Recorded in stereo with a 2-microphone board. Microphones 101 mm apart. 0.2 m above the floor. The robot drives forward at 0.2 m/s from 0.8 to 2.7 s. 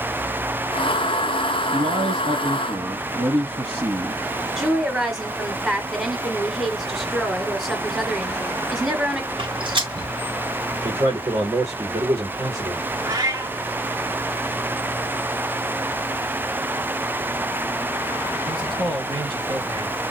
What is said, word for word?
He lies at the floor, ready for seed. Joy arising from the fact that anything we hate is destroyed or suffers other injury is never on a... He tried to put on more speed, but it was impossible. He's a tall, rangy forehead.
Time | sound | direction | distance
1.7 | a man speaking | 75° right (ahead or behind) | 4.5 m
4.6 | a woman speaking | 5° right (ahead or behind) | 1.6 m
9.4 | footsteps | 55° right (ahead or behind) | 1.2 m
10.8 | a man speaking | 45° right (ahead or behind) | 2.5 m
13.1 | a cat meowing | 40° right (ahead or behind) | 0.9 m
18.5 | a man speaking | 50° right (ahead or behind) | 4 m